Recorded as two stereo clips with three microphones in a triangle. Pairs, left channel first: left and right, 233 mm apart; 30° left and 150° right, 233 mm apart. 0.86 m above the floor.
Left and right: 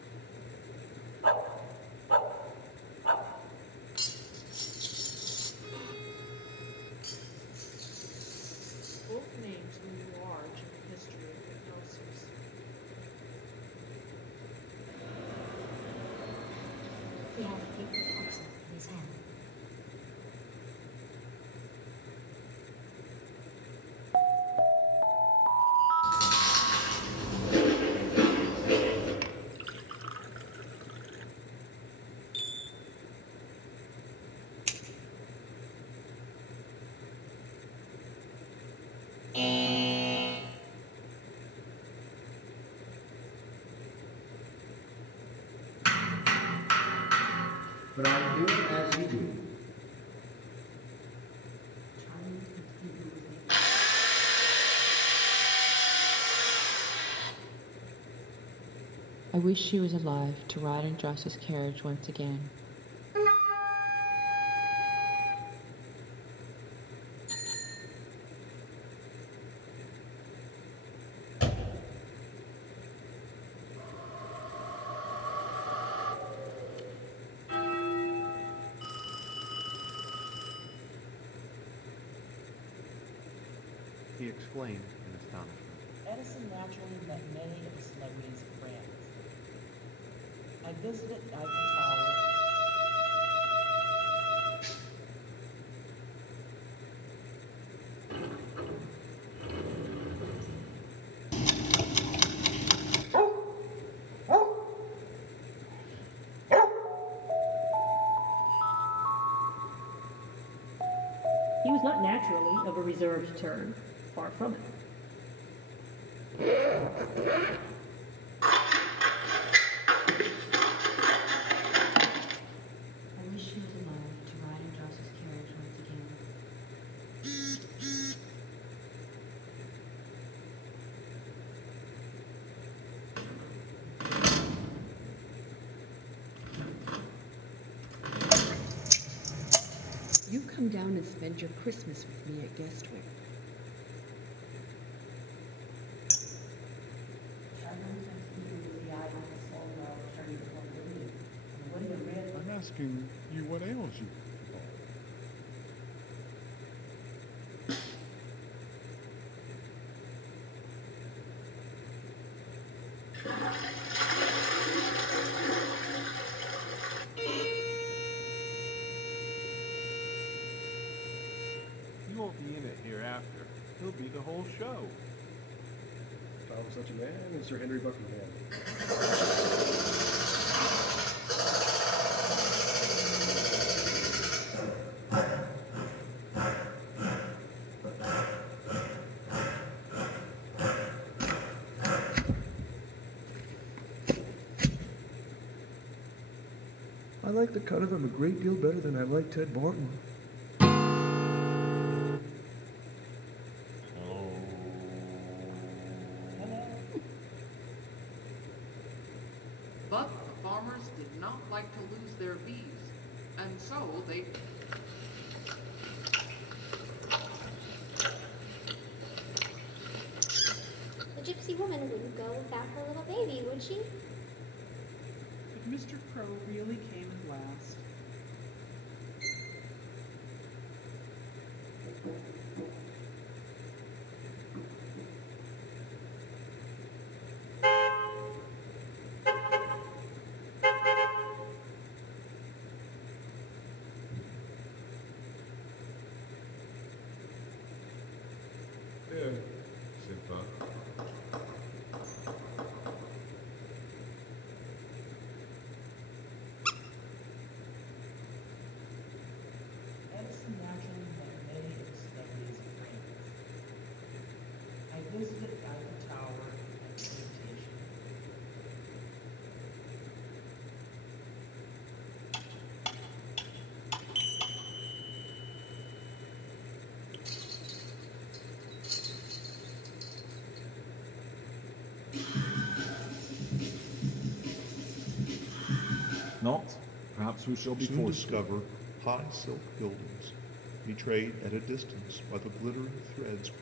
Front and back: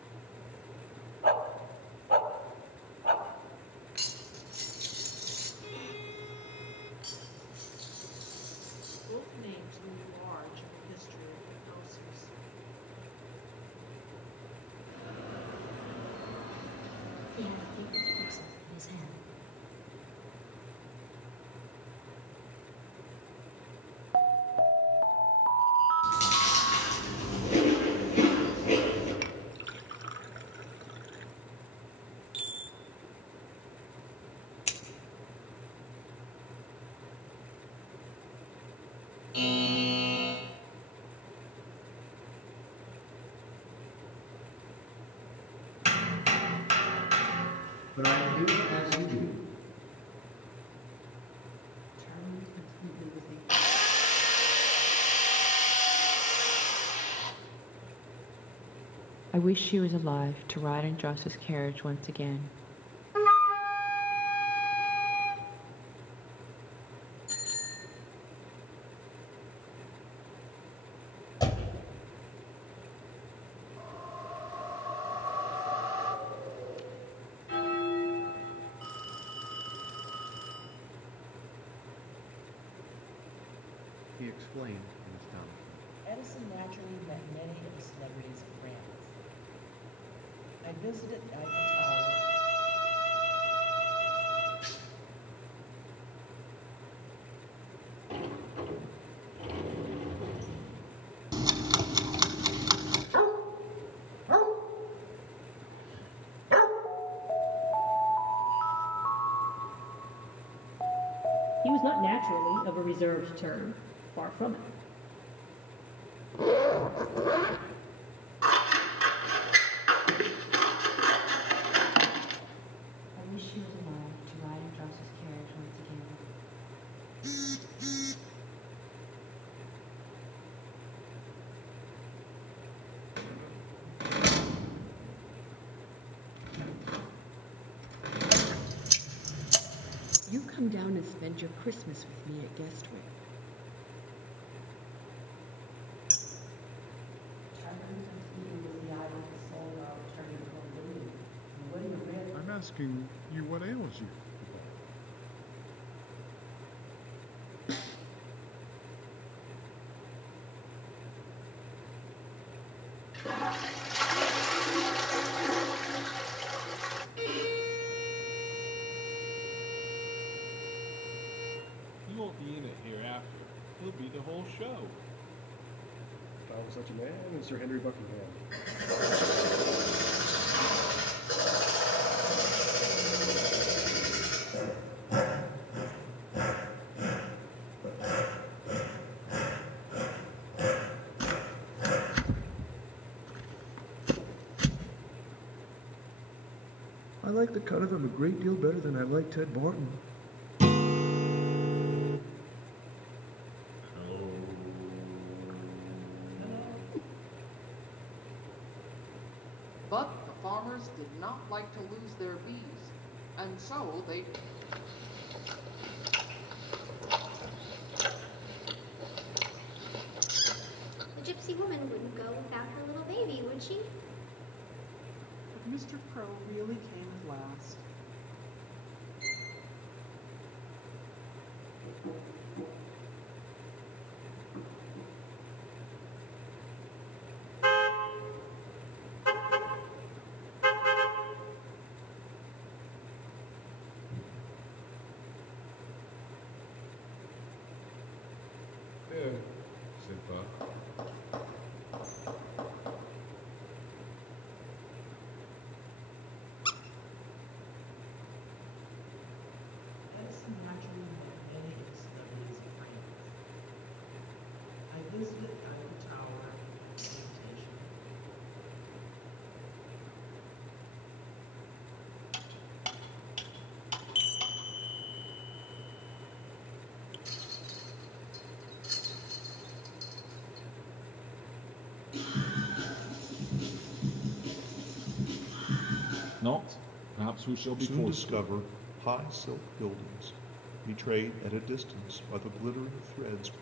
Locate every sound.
1.2 s a dog barking: 105° right, 1.8 m
4.0 s cutlery clinking: 160° left, 1.7 m
5.6 s a violin: 25° right, 1.2 m
7.0 s cutlery clinking: 140° left, 6 m
9.1 s a woman speaking: 40° left, 2.5 m
14.9 s an alarm: 45° left, 7.5 m
17.4 s a woman speaking: 10° right, 4 m
24.1 s an alarm: 125° right, 0.9 m
26.0 s chewing: 90° left, 8 m
29.2 s a clink: 115° right, 0.6 m
32.3 s a chime: 125° left, 1.4 m
34.7 s scissors: 30° right, 1.6 m
39.3 s a buzzer: 30° left, 5 m
45.9 s hammering: 90° right, 1.3 m
48.0 s a man speaking: 45° left, 8.5 m
52.0 s a woman speaking: 85° left, 7 m
53.5 s a drill: 80° left, 1.5 m
59.3 s a woman speaking: 45° right, 0.8 m
63.1 s a flute: 55° right, 1.4 m
67.3 s a bicycle bell: 25° left, 6 m
71.4 s a door slam: 105° left, 3.5 m
73.8 s a whoosh: 75° right, 3.5 m
77.5 s a bell: 65° left, 2.5 m
78.8 s a phone ringing: straight behind, 2 m
84.2 s a man speaking: 175° right, 0.9 m
86.0 s a woman speaking: 25° right, 3.5 m
91.4 s a violin: 90° left, 4.5 m
94.6 s tearing paper: 45° left, 3 m
98.1 s a sliding door: 90° right, 2 m
101.3 s ticking: 140° left, 1.0 m
103.1 s a dog barking: 145° right, 1.2 m
106.8 s an alarm: 40° right, 1.2 m
111.6 s a man speaking: 25° right, 1.6 m
116.3 s a zipper: 45° right, 1.4 m
118.4 s scissors: 125° right, 0.9 m
123.2 s a woman speaking: 110° left, 6.5 m
127.2 s a phone buzzing: 75° right, 1.2 m
133.2 s a rattle: 110° right, 1.3 m
138.3 s dripping: 170° right, 0.9 m
140.3 s a woman speaking: 125° right, 1.1 m
146.1 s hammering: 155° left, 1.7 m
147.5 s a woman speaking: 145° left, 5 m
152.3 s a man speaking: 45° left, 0.5 m
157.7 s a snare drum: 70° left, 2.5 m
163.1 s a toilet flushing: 120° left, 1.1 m
167.2 s a violin: 155° left, 1.4 m
172.1 s a man speaking: 165° left, 1.0 m
176.4 s a man speaking: 65° left, 1.7 m
178.5 s a drill: 65° left, 5.5 m
184.5 s sawing: 90° left, 7 m
191.2 s tearing paper: 140° right, 1.1 m
197.2 s a man speaking: 130° right, 1.0 m
200.6 s a guitar: 170° right, 1.0 m
203.8 s singing: 150° right, 1.8 m
206.9 s a cat meowing: 5° right, 2.5 m
209.8 s a woman speaking: 105° left, 2.5 m
214.3 s chewing: 80° right, 1.9 m
221.2 s a woman speaking: 20° left, 2.5 m
225.6 s a woman speaking: 135° left, 1.8 m
229.2 s a violin: 140° left, 4 m
231.8 s knocking: 60° left, 4.5 m
237.6 s a car horn: 40° left, 2.5 m
244.1 s a cupboard door: 85° left, 7 m
249.1 s a man speaking: 65° left, 3.5 m
250.6 s tapping: 100° left, 5.5 m
252.0 s a camera shutter: 90° left, 9.5 m
256.6 s a squeak: 15° left, 0.6 m
260.1 s a woman speaking: 40° left, 5.5 m
267.0 s a dropped coin: 40° left, 9 m
272.3 s cutlery clinking: 150° left, 2.5 m
274.1 s a chime: 35° right, 0.9 m
277.2 s a rattle: 155° right, 1.8 m
282.1 s a scream: 145° left, 8.5 m
286.4 s a man speaking: 145° right, 0.9 m
287.8 s a man speaking: 110° right, 1.1 m